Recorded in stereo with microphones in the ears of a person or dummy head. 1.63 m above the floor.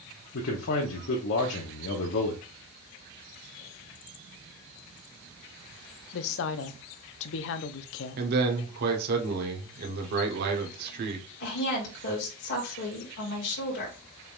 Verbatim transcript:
We can find you good lodging in the other village. This signing, to be handled with care. And then, quite suddenly, in the bright light of the street, a hand closed softly on my shoulder.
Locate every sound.
0.3 s a man speaking: 65° left (ahead or behind), 0.9 m
6.1 s a woman speaking: 65° left (ahead or behind), 0.5 m
8.2 s a man speaking: 55° right (ahead or behind), 0.9 m
11.4 s a woman speaking: 65° left (ahead or behind), 2 m